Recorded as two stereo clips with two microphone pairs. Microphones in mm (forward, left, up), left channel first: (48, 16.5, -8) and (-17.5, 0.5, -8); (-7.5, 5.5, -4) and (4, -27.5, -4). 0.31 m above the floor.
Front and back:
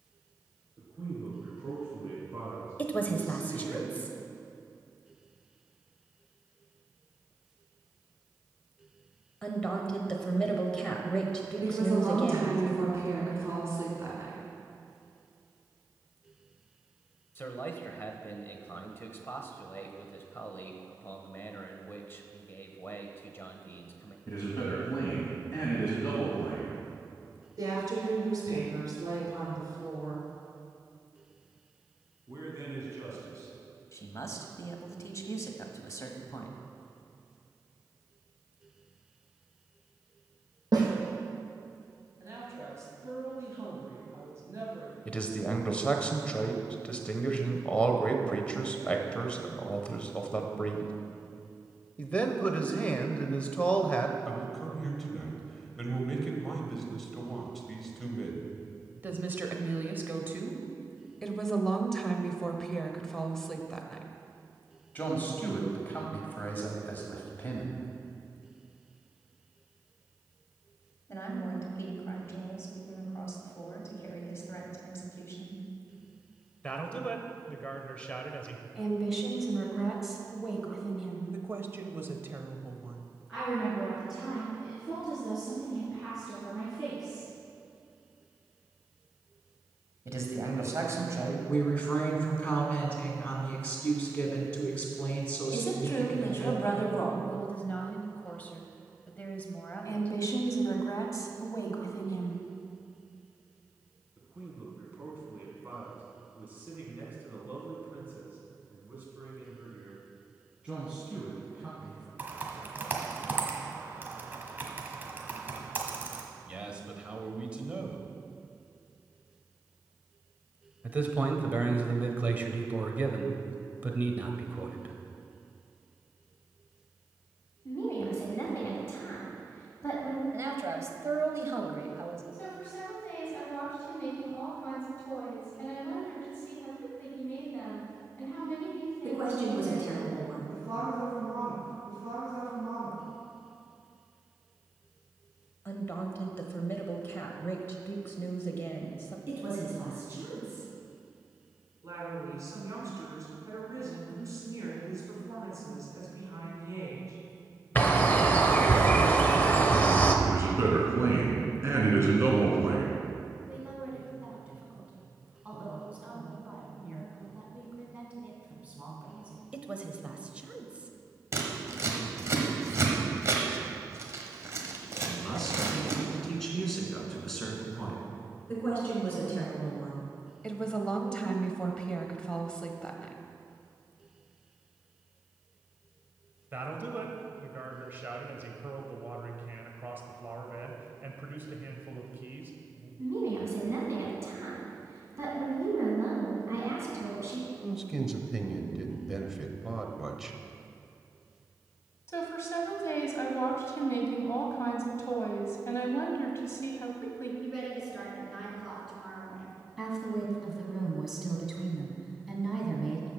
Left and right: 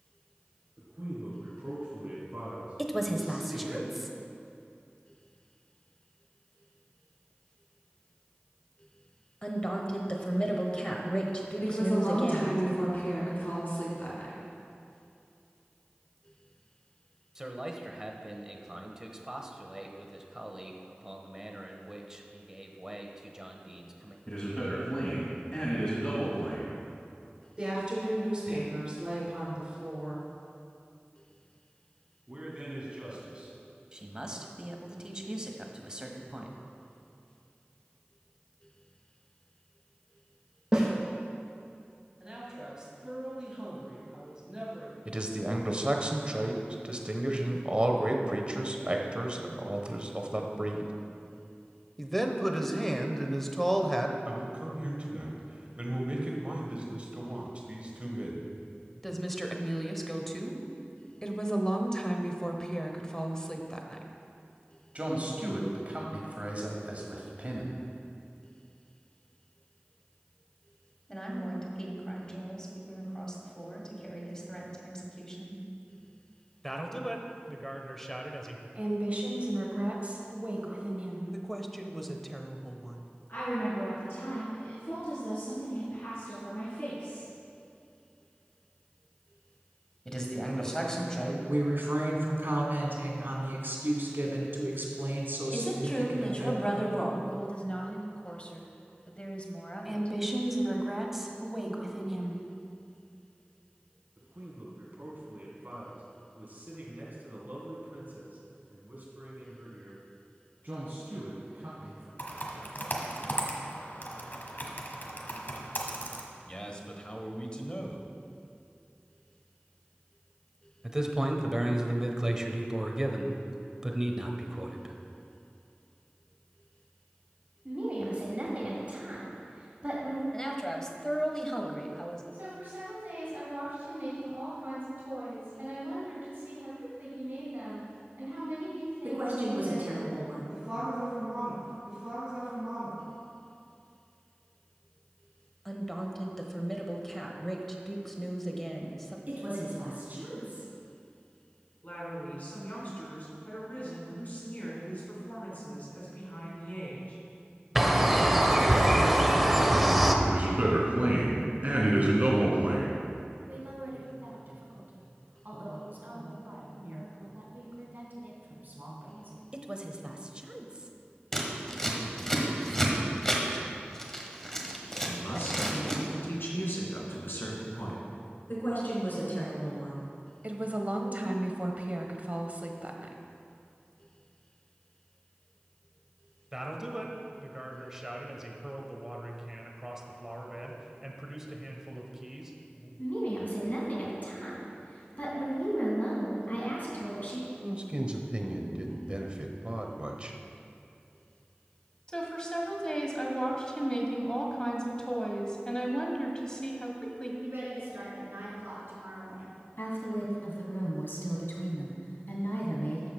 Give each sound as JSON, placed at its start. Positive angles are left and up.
{"t": 0.8, "sound": "a man speaking", "azimuth_deg": -110, "distance_m": 4.0}
{"t": 2.8, "sound": "a woman speaking", "azimuth_deg": 20, "distance_m": 1.0}
{"t": 9.4, "sound": "a woman speaking", "azimuth_deg": 80, "distance_m": 1.0}
{"t": 11.6, "sound": "a woman speaking", "azimuth_deg": 145, "distance_m": 4.0}
{"t": 17.4, "sound": "a man speaking", "azimuth_deg": -5, "distance_m": 1.0}
{"t": 24.3, "sound": "a man speaking", "azimuth_deg": 70, "distance_m": 1.9}
{"t": 27.6, "sound": "a woman speaking", "azimuth_deg": -135, "distance_m": 4.0}
{"t": 32.3, "sound": "a man speaking", "azimuth_deg": -130, "distance_m": 3.0}
{"t": 33.9, "sound": "a man speaking", "azimuth_deg": -10, "distance_m": 1.3}
{"t": 40.7, "sound": "a snare drum", "azimuth_deg": -140, "distance_m": 3.0}
{"t": 42.2, "sound": "a man speaking", "azimuth_deg": -140, "distance_m": 2.0}
{"t": 45.0, "sound": "a man speaking", "azimuth_deg": -45, "distance_m": 1.0}
{"t": 52.0, "sound": "a man speaking", "azimuth_deg": 35, "distance_m": 0.9}
{"t": 54.2, "sound": "a man speaking", "azimuth_deg": -70, "distance_m": 1.7}
{"t": 59.0, "sound": "a woman speaking", "azimuth_deg": -170, "distance_m": 1.1}
{"t": 61.2, "sound": "a woman speaking", "azimuth_deg": 85, "distance_m": 0.9}
{"t": 65.0, "sound": "a man speaking", "azimuth_deg": -40, "distance_m": 1.9}
{"t": 71.1, "sound": "a woman speaking", "azimuth_deg": 45, "distance_m": 2.0}
{"t": 76.6, "sound": "a man speaking", "azimuth_deg": 45, "distance_m": 1.0}
{"t": 78.8, "sound": "a woman speaking", "azimuth_deg": -80, "distance_m": 1.8}
{"t": 81.3, "sound": "a woman speaking", "azimuth_deg": -170, "distance_m": 0.9}
{"t": 83.3, "sound": "a woman speaking", "azimuth_deg": 110, "distance_m": 3.5}
{"t": 90.0, "sound": "a man speaking", "azimuth_deg": 175, "distance_m": 1.9}
{"t": 91.5, "sound": "a woman speaking", "azimuth_deg": -55, "distance_m": 2.5}
{"t": 95.5, "sound": "a woman speaking", "azimuth_deg": 55, "distance_m": 1.9}
{"t": 97.3, "sound": "a woman speaking", "azimuth_deg": 70, "distance_m": 1.4}
{"t": 99.8, "sound": "a woman speaking", "azimuth_deg": 10, "distance_m": 1.5}
{"t": 104.2, "sound": "a man speaking", "azimuth_deg": -105, "distance_m": 3.0}
{"t": 110.6, "sound": "a man speaking", "azimuth_deg": -95, "distance_m": 2.0}
{"t": 112.2, "sound": "typing on a keyboard", "azimuth_deg": 135, "distance_m": 1.3}
{"t": 116.5, "sound": "a man speaking", "azimuth_deg": 135, "distance_m": 1.2}
{"t": 120.8, "sound": "a man speaking", "azimuth_deg": -130, "distance_m": 1.1}
{"t": 127.7, "sound": "a woman speaking", "azimuth_deg": -35, "distance_m": 1.9}
{"t": 130.3, "sound": "a man speaking", "azimuth_deg": 175, "distance_m": 1.2}
{"t": 132.3, "sound": "a woman speaking", "azimuth_deg": -55, "distance_m": 3.0}
{"t": 139.0, "sound": "a woman speaking", "azimuth_deg": -110, "distance_m": 3.5}
{"t": 140.5, "sound": "a woman speaking", "azimuth_deg": -135, "distance_m": 2.5}
{"t": 145.7, "sound": "a woman speaking", "azimuth_deg": 35, "distance_m": 1.3}
{"t": 149.3, "sound": "a woman speaking", "azimuth_deg": -110, "distance_m": 3.0}
{"t": 151.8, "sound": "a woman speaking", "azimuth_deg": 155, "distance_m": 3.5}
{"t": 157.8, "sound": "a bird", "azimuth_deg": 10, "distance_m": 0.9}
{"t": 160.2, "sound": "a man speaking", "azimuth_deg": -115, "distance_m": 2.5}
{"t": 163.5, "sound": "a woman speaking", "azimuth_deg": -100, "distance_m": 3.0}
{"t": 169.5, "sound": "a woman speaking", "azimuth_deg": -110, "distance_m": 0.9}
{"t": 171.3, "sound": "scissors", "azimuth_deg": -175, "distance_m": 1.4}
{"t": 175.0, "sound": "a man speaking", "azimuth_deg": 95, "distance_m": 2.5}
{"t": 178.5, "sound": "a woman speaking", "azimuth_deg": 80, "distance_m": 4.0}
{"t": 180.4, "sound": "a woman speaking", "azimuth_deg": -55, "distance_m": 1.1}
{"t": 186.5, "sound": "a man speaking", "azimuth_deg": -140, "distance_m": 1.4}
{"t": 193.0, "sound": "a woman speaking", "azimuth_deg": 150, "distance_m": 3.0}
{"t": 197.6, "sound": "a man speaking", "azimuth_deg": -85, "distance_m": 1.0}
{"t": 202.1, "sound": "a woman speaking", "azimuth_deg": 50, "distance_m": 1.8}
{"t": 207.4, "sound": "a woman speaking", "azimuth_deg": -80, "distance_m": 3.5}
{"t": 209.8, "sound": "a woman speaking", "azimuth_deg": 110, "distance_m": 1.8}